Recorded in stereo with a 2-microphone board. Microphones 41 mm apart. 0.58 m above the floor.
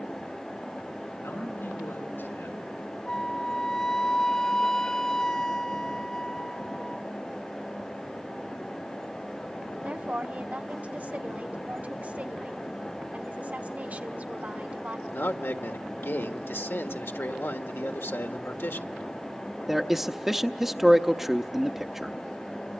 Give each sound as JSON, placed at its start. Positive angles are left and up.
{"t": 1.1, "sound": "a man speaking", "side_deg": 60, "distance_m": 8.5}
{"t": 3.1, "sound": "a flute", "side_deg": 15, "distance_m": 0.8}
{"t": 9.8, "sound": "a woman speaking", "side_deg": -35, "distance_m": 1.6}
{"t": 15.1, "sound": "a man speaking", "side_deg": 60, "distance_m": 1.7}
{"t": 19.7, "sound": "a man speaking", "side_deg": -5, "distance_m": 0.6}